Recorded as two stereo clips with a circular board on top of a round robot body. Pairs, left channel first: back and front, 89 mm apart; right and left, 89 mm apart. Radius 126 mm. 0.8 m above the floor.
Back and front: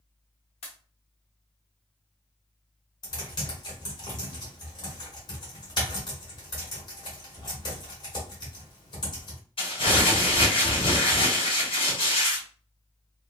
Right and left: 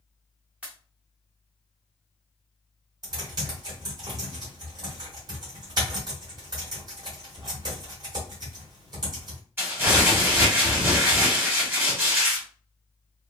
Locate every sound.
0.6 s a pop: 165° left, 0.8 m
3.0 s typing on a keyboard: 135° left, 1.4 m
9.6 s crumpling: 155° left, 1.6 m